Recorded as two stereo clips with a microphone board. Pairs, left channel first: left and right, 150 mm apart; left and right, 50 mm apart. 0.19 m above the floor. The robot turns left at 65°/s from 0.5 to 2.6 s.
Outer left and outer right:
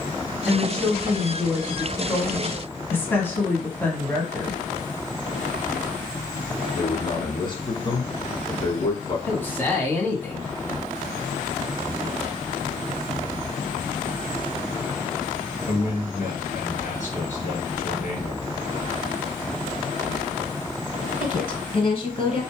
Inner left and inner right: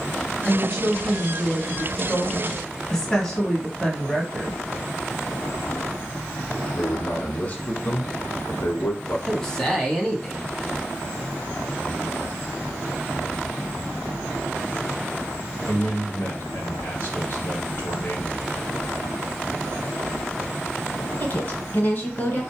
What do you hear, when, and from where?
0.5 s a woman speaking: centre (ahead or behind), 1.3 m; by 4.6 s 15° left (ahead or behind), 1.3 m
6.8 s a man speaking: 30° left (ahead or behind), 1.4 m
9.3 s a man speaking: 15° left (ahead or behind), 1.2 m
15.7 s a man speaking: 55° left (ahead or behind), 2.5 m
21.2 s a woman speaking: 40° left (ahead or behind), 1.8 m